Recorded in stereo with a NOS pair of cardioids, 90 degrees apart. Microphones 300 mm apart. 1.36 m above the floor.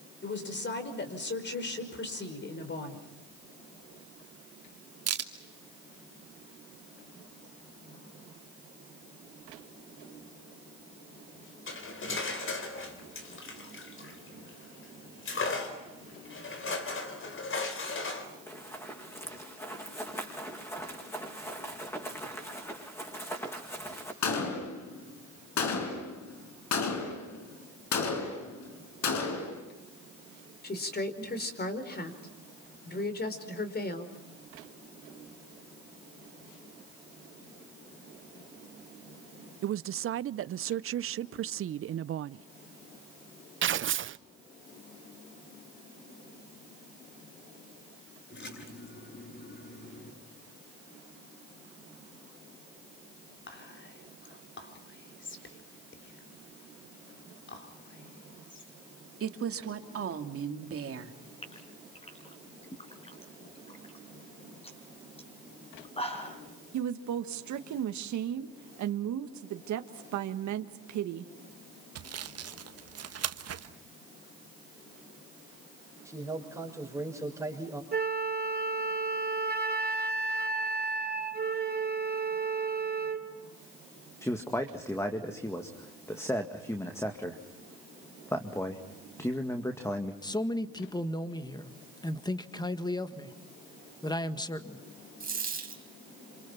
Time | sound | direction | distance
0.2 | a woman speaking | 40° left | 5.5 m
5.1 | a crack | 55° right | 3 m
11.7 | cutlery clinking | 45° left | 4 m
18.5 | running footsteps | 10° left | 6.5 m
24.2 | a gunshot | 70° left | 4.5 m
30.6 | a woman speaking | 35° left | 4.5 m
39.6 | a woman speaking | 45° right | 0.6 m
43.6 | tearing paper | 45° right | 0.6 m
48.3 | a splash | 40° left | 9.5 m
53.5 | whispering | 40° left | 4.5 m
59.2 | a woman speaking | 50° right | 2.5 m
61.4 | a gasp | 20° left | 5.5 m
66.7 | a woman speaking | 70° right | 1.5 m
72.0 | sawing | 55° right | 1.5 m
76.0 | a man speaking | 10° right | 5.5 m
77.9 | a flute | 30° right | 7 m
84.2 | a man speaking | 10° left | 2 m
90.2 | a man speaking | 15° left | 1.7 m
95.2 | a dropped coin | 30° right | 3.5 m